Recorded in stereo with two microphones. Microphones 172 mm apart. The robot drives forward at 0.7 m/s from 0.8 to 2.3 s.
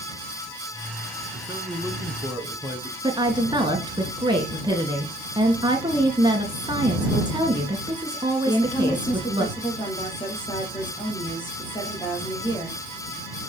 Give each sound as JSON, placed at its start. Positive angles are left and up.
{"t": 1.3, "sound": "a man speaking", "side_deg": -25, "distance_m": 1.4}
{"t": 3.0, "sound": "a woman speaking", "side_deg": -25, "distance_m": 2.5}
{"t": 8.4, "sound": "a woman speaking", "side_deg": 25, "distance_m": 3.5}